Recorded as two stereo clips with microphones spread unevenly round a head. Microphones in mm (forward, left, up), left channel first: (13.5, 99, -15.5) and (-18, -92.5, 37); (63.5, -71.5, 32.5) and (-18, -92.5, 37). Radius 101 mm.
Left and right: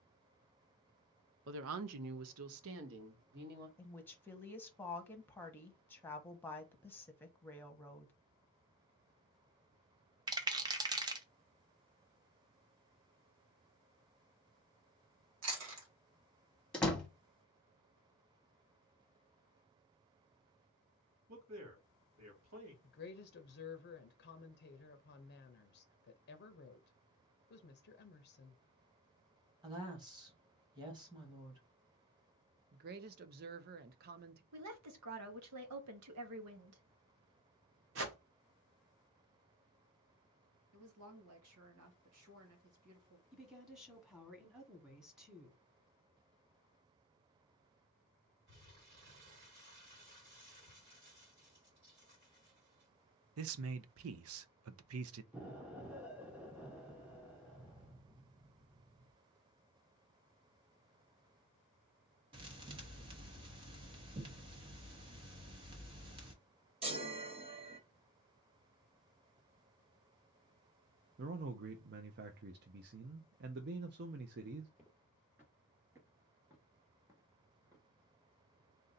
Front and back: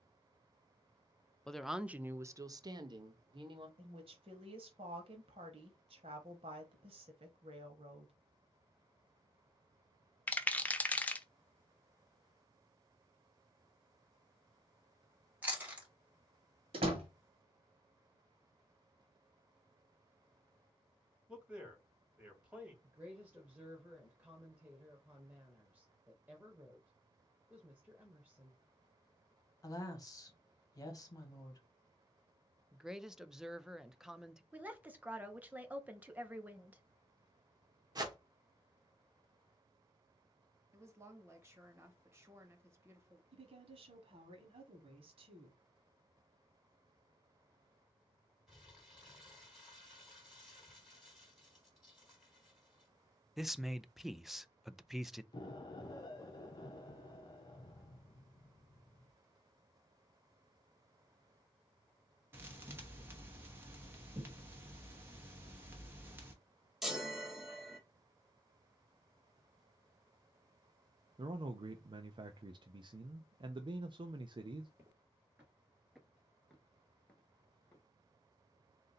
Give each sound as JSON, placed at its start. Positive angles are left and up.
{"t": 1.5, "sound": "a woman speaking", "azimuth_deg": -70, "distance_m": 0.7}
{"t": 3.8, "sound": "a woman speaking", "azimuth_deg": 165, "distance_m": 1.0}
{"t": 10.3, "sound": "a rattle", "azimuth_deg": -55, "distance_m": 0.5}
{"t": 15.4, "sound": "chewing", "azimuth_deg": -95, "distance_m": 1.8}
{"t": 16.7, "sound": "a door slam", "azimuth_deg": 170, "distance_m": 1.1}
{"t": 21.3, "sound": "a man speaking", "azimuth_deg": -90, "distance_m": 2.5}
{"t": 22.8, "sound": "a woman speaking", "azimuth_deg": 115, "distance_m": 0.6}
{"t": 29.6, "sound": "a woman speaking", "azimuth_deg": -30, "distance_m": 1.5}
{"t": 32.7, "sound": "a woman speaking", "azimuth_deg": -85, "distance_m": 0.5}
{"t": 34.5, "sound": "a woman speaking", "azimuth_deg": -95, "distance_m": 1.2}
{"t": 38.0, "sound": "a whoosh", "azimuth_deg": -125, "distance_m": 1.2}
{"t": 40.7, "sound": "a woman speaking", "azimuth_deg": -105, "distance_m": 1.7}
{"t": 43.3, "sound": "a woman speaking", "azimuth_deg": 170, "distance_m": 1.1}
{"t": 48.5, "sound": "crumpling", "azimuth_deg": -80, "distance_m": 3.0}
{"t": 53.4, "sound": "a man speaking", "azimuth_deg": -75, "distance_m": 0.6}
{"t": 55.3, "sound": "an explosion", "azimuth_deg": -20, "distance_m": 0.9}
{"t": 62.3, "sound": "a thud", "azimuth_deg": -125, "distance_m": 1.0}
{"t": 66.8, "sound": "a chime", "azimuth_deg": -85, "distance_m": 1.3}
{"t": 71.2, "sound": "a man speaking", "azimuth_deg": -145, "distance_m": 0.5}
{"t": 74.8, "sound": "footsteps", "azimuth_deg": -135, "distance_m": 1.7}